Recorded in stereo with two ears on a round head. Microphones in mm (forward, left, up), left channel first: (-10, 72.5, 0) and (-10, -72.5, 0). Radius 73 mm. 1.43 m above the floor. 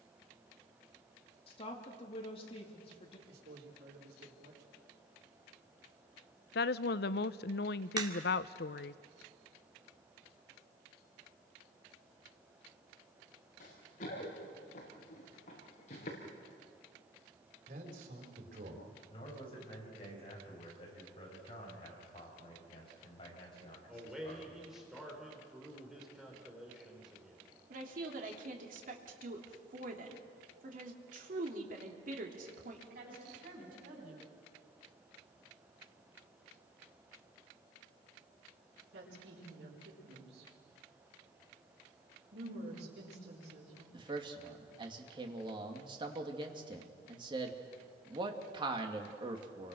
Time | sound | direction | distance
1.5 | a woman speaking | 35° left (ahead or behind) | 3.5 m
3.3 | a man speaking | 65° right (ahead or behind) | 4 m
6.5 | a woman speaking | 65° left (ahead or behind) | 0.6 m
8.0 | a crack | 25° right (ahead or behind) | 2 m
13.6 | running footsteps | 50° left (ahead or behind) | 8 m
17.7 | a man speaking | 55° right (ahead or behind) | 4.5 m
19.1 | a man speaking | 35° left (ahead or behind) | 9 m
23.9 | a man speaking | centre (ahead or behind) | 5 m
27.7 | a woman speaking | 55° right (ahead or behind) | 3.5 m
32.9 | a woman speaking | 60° right (ahead or behind) | 10 m
38.9 | a woman speaking | 70° right (ahead or behind) | 5 m
43.9 | a man speaking | 30° right (ahead or behind) | 2.5 m